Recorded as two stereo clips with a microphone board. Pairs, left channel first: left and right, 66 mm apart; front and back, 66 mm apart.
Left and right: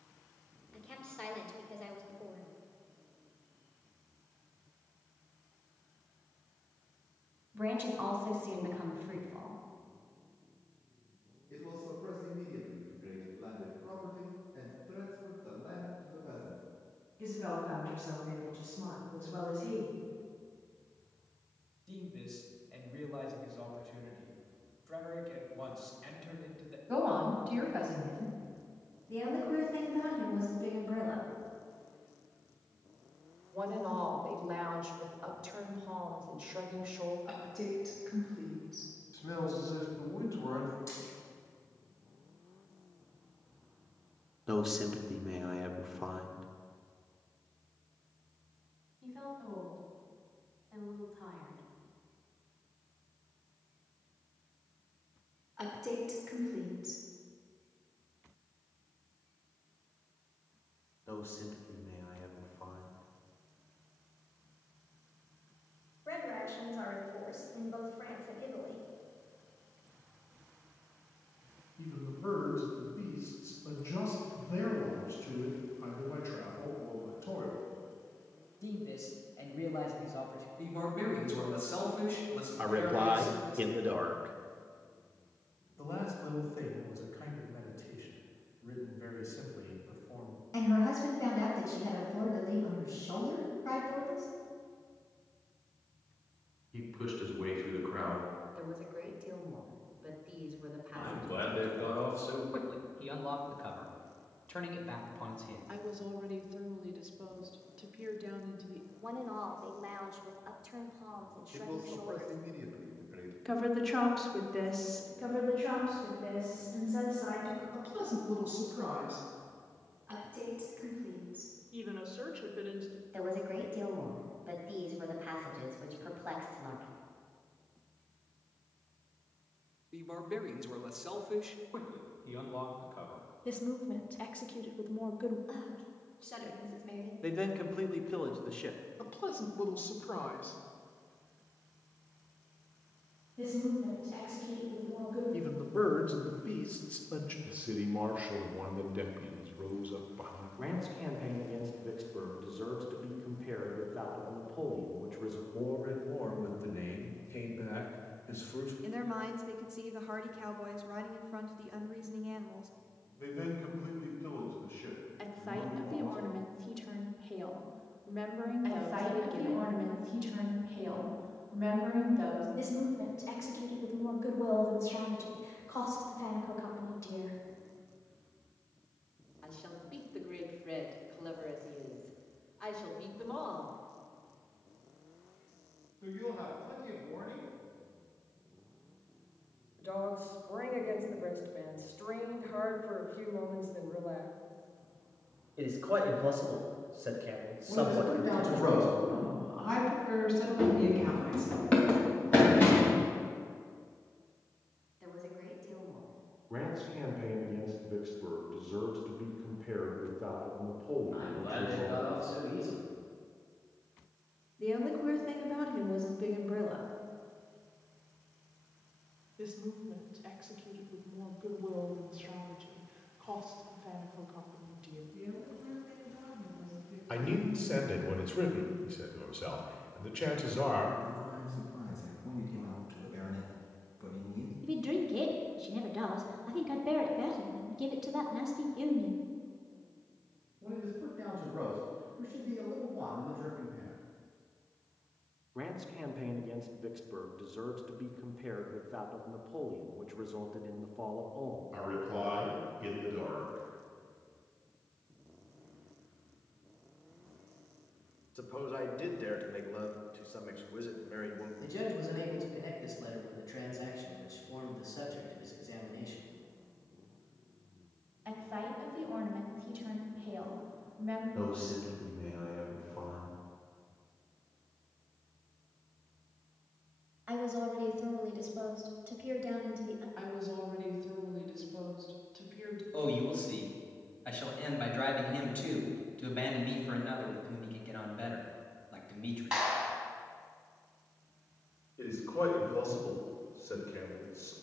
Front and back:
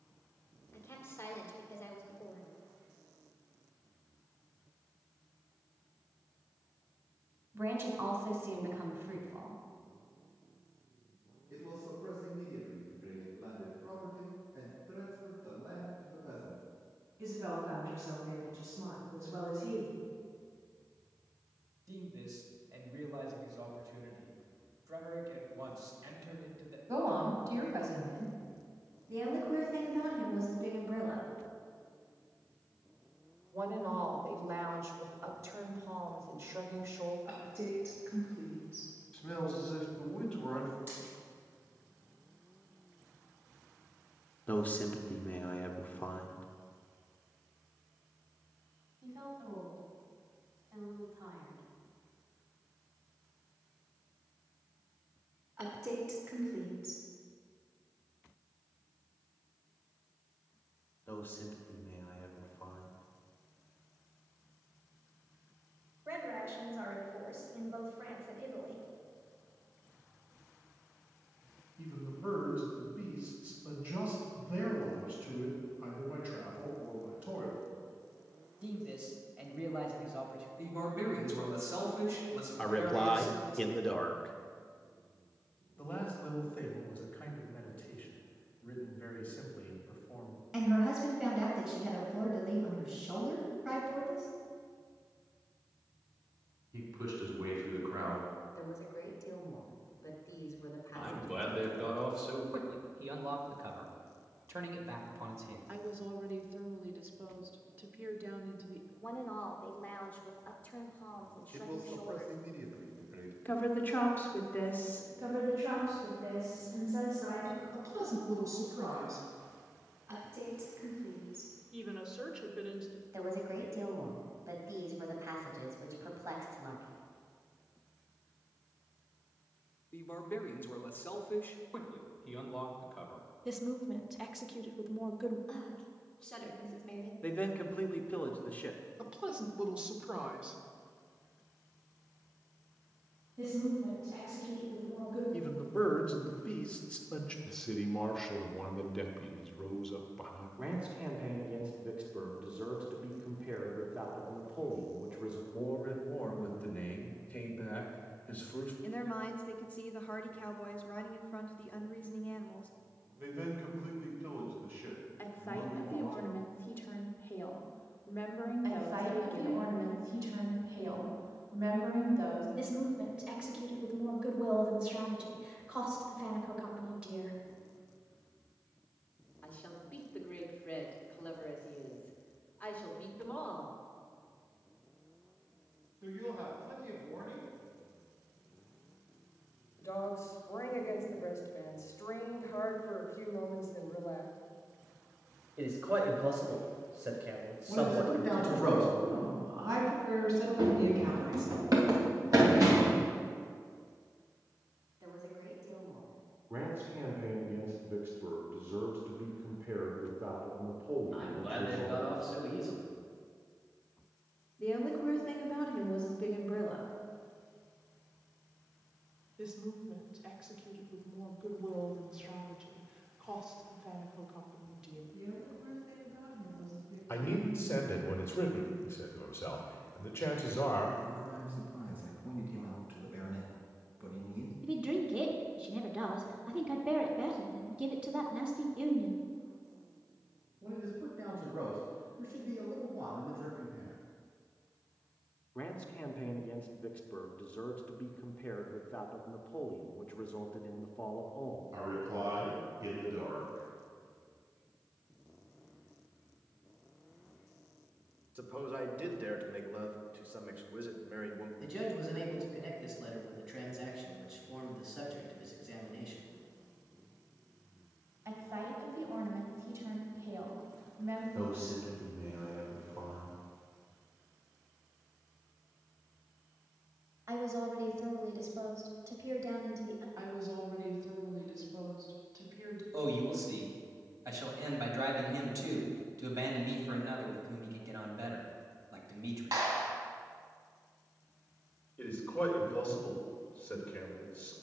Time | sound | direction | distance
0.7 | a woman speaking | 20° left | 1.6 m
7.5 | a woman speaking | 145° right | 2.0 m
11.5 | a man speaking | 140° left | 3 m
17.2 | a woman speaking | 145° left | 3.5 m
21.9 | a man speaking | 175° left | 1.8 m
26.9 | a woman speaking | 160° right | 3 m
29.1 | a woman speaking | 140° left | 3.5 m
33.5 | a woman speaking | 155° right | 1.6 m
37.2 | a woman speaking | 175° left | 1.4 m
39.1 | a man speaking | 80° left | 2.5 m
40.9 | a dropped coin | 125° left | 3 m
44.5 | a man speaking | 15° right | 0.8 m
49.0 | a woman speaking | straight behind | 3 m
55.6 | a woman speaking | 170° right | 1.3 m
61.1 | a man speaking | 55° left | 1.6 m
66.0 | a woman speaking | 130° left | 2.5 m
71.8 | a man speaking | 120° left | 2.5 m
78.6 | a man speaking | 110° left | 2.0 m
80.6 | a man speaking | 140° left | 3 m
82.6 | a man speaking | 70° right | 0.8 m
85.8 | a man speaking | 70° left | 2.5 m
90.5 | a woman speaking | 100° left | 2.5 m
96.7 | a man speaking | 175° left | 3 m
98.5 | a woman speaking | 15° right | 1.6 m
100.9 | a man speaking | 105° left | 1.9 m
102.5 | a man speaking | 155° left | 1.3 m
105.7 | a woman speaking | 150° right | 1.0 m
109.0 | a woman speaking | 35° right | 0.9 m
111.5 | a man speaking | 140° right | 1.5 m
113.5 | a woman speaking | 10° left | 1.0 m
115.2 | a woman speaking | 155° left | 1.9 m
117.7 | a woman speaking | 155° right | 3.5 m
120.1 | a woman speaking | 145° right | 2.0 m
121.7 | a woman speaking | 135° right | 1.2 m
123.1 | a woman speaking | 160° right | 3 m
129.9 | a man speaking | 15° right | 0.9 m
131.7 | a man speaking | 85° left | 1.6 m
133.4 | a woman speaking | 105° left | 0.7 m
135.5 | a woman speaking | 55° left | 1.3 m
137.2 | a man speaking | 30° left | 0.8 m
139.0 | a woman speaking | 120° left | 0.9 m
143.4 | a woman speaking | 150° left | 3.5 m
145.3 | a man speaking | 55° left | 0.9 m
147.4 | a man speaking | 75° right | 0.9 m
150.6 | a man speaking | 175° right | 1.3 m
155.5 | a man speaking | 60° left | 1.5 m
158.8 | a woman speaking | 30° right | 0.7 m
163.2 | a man speaking | 130° left | 2.5 m
165.2 | a woman speaking | 10° left | 1.0 m
168.6 | a woman speaking | 165° right | 3 m
172.6 | a woman speaking | 110° left | 2.5 m
179.4 | a woman speaking | 30° left | 1.2 m
186.0 | a woman speaking | 130° left | 3 m
189.8 | a woman speaking | 40° left | 1.6 m
195.6 | a man speaking | 150° right | 1.5 m
197.7 | a man speaking | 95° left | 3 m
199.0 | a woman speaking | 170° left | 3.5 m
200.6 | running footsteps | 175° left | 2.5 m
205.0 | a woman speaking | 175° left | 3 m
206.5 | a man speaking | 175° right | 1.2 m
211.1 | a man speaking | 100° left | 2 m
214.6 | a woman speaking | 35° left | 1.2 m
219.4 | a woman speaking | 130° right | 1.2 m
225.1 | a woman speaking | 165° right | 3.5 m
227.1 | a man speaking | 20° left | 1.7 m
231.0 | a man speaking | 120° left | 3.5 m
234.6 | a woman speaking | 155° right | 0.8 m
240.6 | a man speaking | 145° right | 2.5 m
245.6 | a man speaking | 10° right | 0.7 m
251.7 | a man speaking | 160° right | 3 m
258.4 | a man speaking | 135° left | 1.1 m
261.6 | a man speaking | 100° left | 2.5 m
268.2 | a woman speaking | 155° right | 2.5 m
271.3 | a man speaking | 150° left | 1.4 m
277.3 | a woman speaking | 155° right | 2 m
280.2 | a woman speaking | 175° left | 2.5 m
282.9 | a man speaking | 155° left | 2.0 m
289.5 | a clap | 170° right | 2.5 m
292.0 | a man speaking | 70° left | 2.0 m